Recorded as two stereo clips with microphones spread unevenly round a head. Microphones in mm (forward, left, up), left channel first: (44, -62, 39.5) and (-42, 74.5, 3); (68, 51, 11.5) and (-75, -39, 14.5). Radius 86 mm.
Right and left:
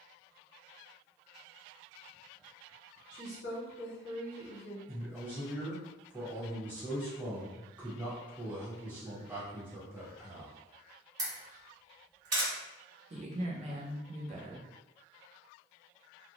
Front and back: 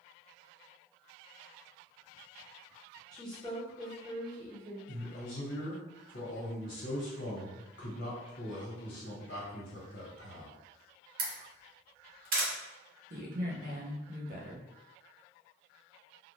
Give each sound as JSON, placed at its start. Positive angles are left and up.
{"t": 3.1, "sound": "a woman speaking", "azimuth_deg": -35, "distance_m": 1.0}
{"t": 4.9, "sound": "a man speaking", "azimuth_deg": 45, "distance_m": 1.2}
{"t": 11.2, "sound": "a camera shutter", "azimuth_deg": -160, "distance_m": 1.1}
{"t": 13.1, "sound": "a woman speaking", "azimuth_deg": 170, "distance_m": 0.7}